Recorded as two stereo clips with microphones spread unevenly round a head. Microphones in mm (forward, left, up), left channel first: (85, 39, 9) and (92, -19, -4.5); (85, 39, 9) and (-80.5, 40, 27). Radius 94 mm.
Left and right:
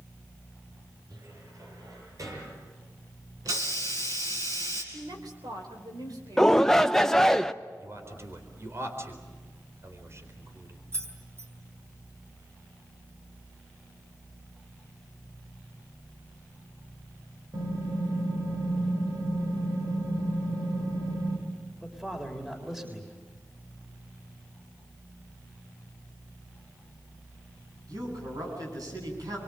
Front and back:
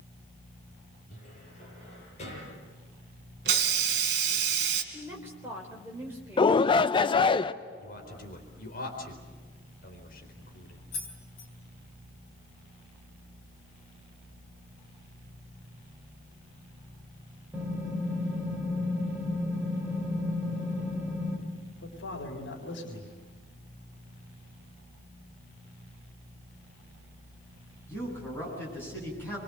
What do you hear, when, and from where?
1.1 s a cupboard door: 60° right, 9.5 m
3.5 s a hiss: 145° right, 2 m
4.9 s a woman speaking: 100° right, 4 m
6.4 s a shout: straight ahead, 0.5 m
7.8 s a man speaking: 45° right, 4 m
10.9 s keys jangling: 40° right, 6 m
17.5 s typing on a keyboard: 100° right, 4.5 m
21.8 s a man speaking: straight ahead, 3.5 m
27.9 s a man speaking: 80° right, 9.5 m